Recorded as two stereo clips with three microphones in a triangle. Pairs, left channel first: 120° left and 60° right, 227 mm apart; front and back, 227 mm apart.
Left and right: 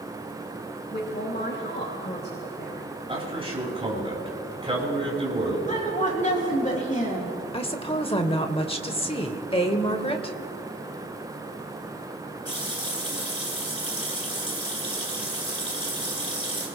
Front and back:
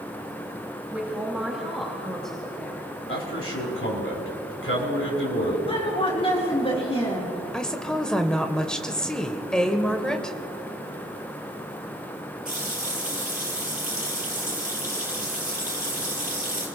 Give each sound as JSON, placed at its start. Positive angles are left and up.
{"t": 0.9, "sound": "a man speaking", "azimuth_deg": 100, "distance_m": 2.0}
{"t": 3.1, "sound": "a man speaking", "azimuth_deg": 5, "distance_m": 3.5}
{"t": 5.7, "sound": "a woman speaking", "azimuth_deg": 65, "distance_m": 4.5}
{"t": 7.5, "sound": "a woman speaking", "azimuth_deg": 85, "distance_m": 1.0}
{"t": 12.4, "sound": "a running tap", "azimuth_deg": 130, "distance_m": 6.0}